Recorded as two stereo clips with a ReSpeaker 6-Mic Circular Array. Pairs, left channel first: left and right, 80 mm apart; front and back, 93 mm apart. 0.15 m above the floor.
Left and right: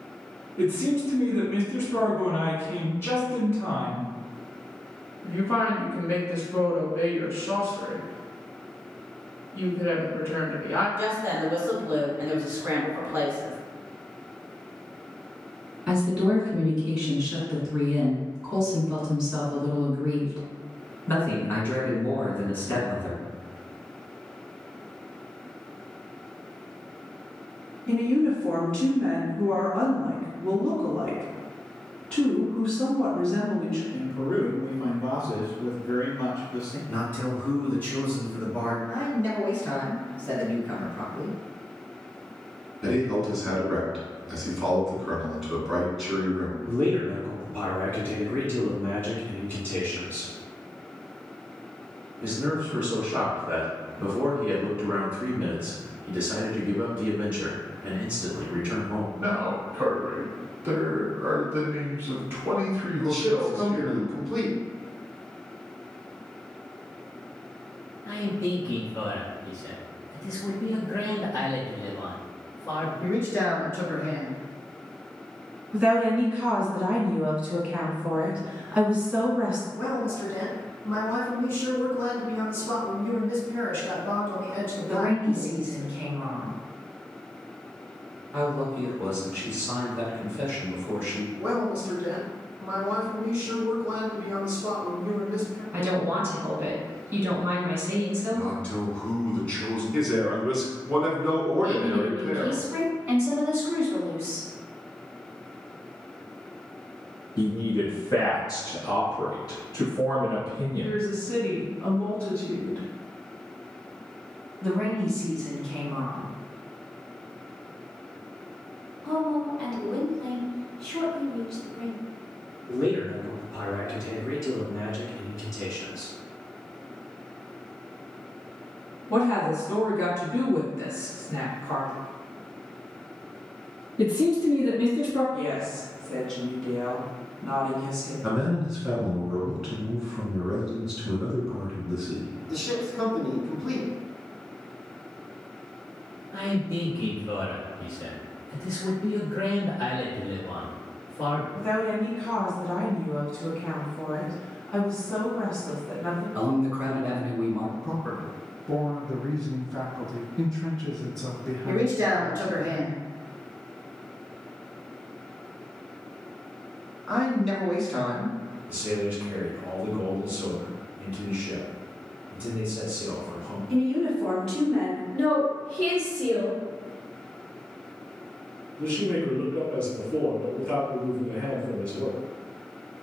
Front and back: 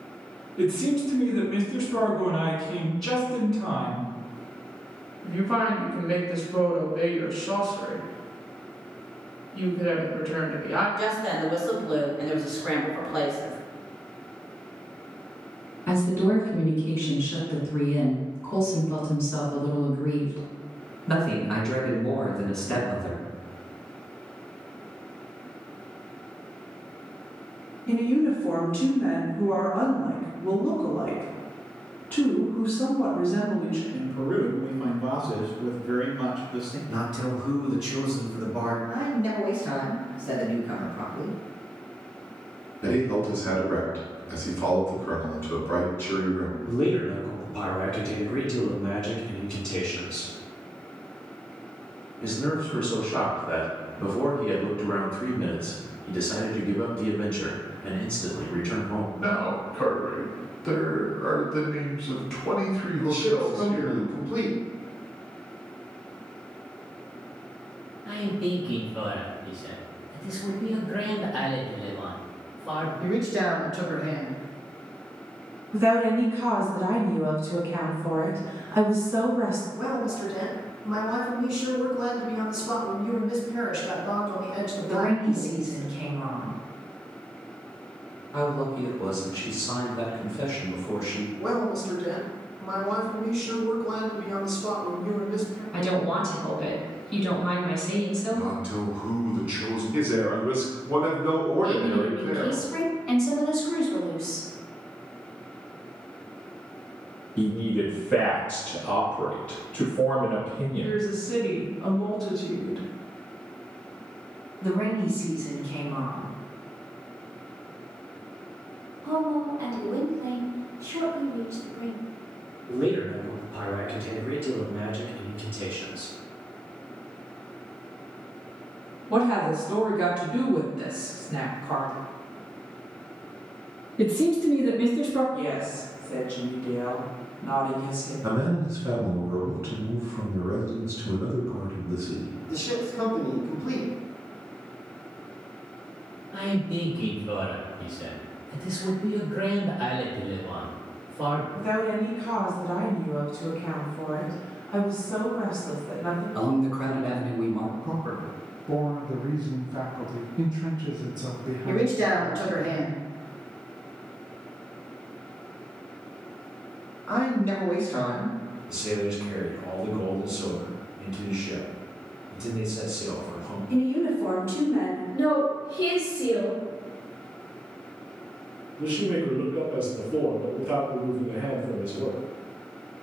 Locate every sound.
0.6 s a man speaking: 85° left, 1.9 m
5.2 s a woman speaking: 85° left, 1.3 m
11.0 s a woman speaking: 90° right, 1.3 m
15.9 s a woman speaking: 15° right, 1.8 m
21.1 s a man speaking: 80° left, 1.1 m
27.9 s a woman speaking: 35° left, 1.4 m
33.9 s a man speaking: 95° left, 1.5 m
36.9 s a man speaking: 110° left, 1.6 m
38.9 s a man speaking: 130° left, 1.5 m
42.8 s a man speaking: straight ahead, 1.3 m
46.7 s a man speaking: 75° left, 1.6 m
52.2 s a man speaking: 50° right, 1.5 m
59.1 s a man speaking: 80° right, 1.2 m
63.0 s a man speaking: straight behind, 1.0 m
68.0 s a man speaking: 90° left, 1.3 m
73.0 s a man speaking: 100° left, 1.8 m
75.7 s a woman speaking: 150° right, 1.2 m
79.7 s a woman speaking: 105° left, 1.7 m
84.9 s a woman speaking: 115° right, 1.1 m
88.3 s a man speaking: 40° left, 1.6 m
91.4 s a woman speaking: 90° right, 1.0 m
95.7 s a woman speaking: 80° right, 1.4 m
98.3 s a man speaking: 135° left, 1.1 m
99.9 s a man speaking: 175° right, 1.0 m
101.6 s a woman speaking: 70° right, 1.2 m
107.4 s a man speaking: 85° left, 1.9 m
110.8 s a woman speaking: 80° left, 1.0 m
114.6 s a woman speaking: 10° left, 1.0 m
119.0 s a woman speaking: 170° left, 1.2 m
122.7 s a man speaking: 120° left, 2.0 m
129.1 s a woman speaking: 110° left, 1.5 m
134.0 s a man speaking: 80° left, 1.9 m
135.3 s a woman speaking: 20° left, 1.3 m
138.2 s a man speaking: 165° right, 1.3 m
142.5 s a man speaking: straight ahead, 1.2 m
146.3 s a man speaking: 100° left, 1.9 m
151.6 s a woman speaking: 45° left, 1.1 m
156.3 s a man speaking: 95° right, 1.0 m
157.8 s a man speaking: 170° left, 1.6 m
161.7 s a man speaking: 110° right, 1.1 m
167.1 s a man speaking: 10° left, 1.0 m
168.7 s a man speaking: 110° right, 1.2 m
173.7 s a woman speaking: 165° left, 1.8 m
175.1 s a woman speaking: 30° left, 1.6 m
178.8 s a man speaking: 140° left, 1.2 m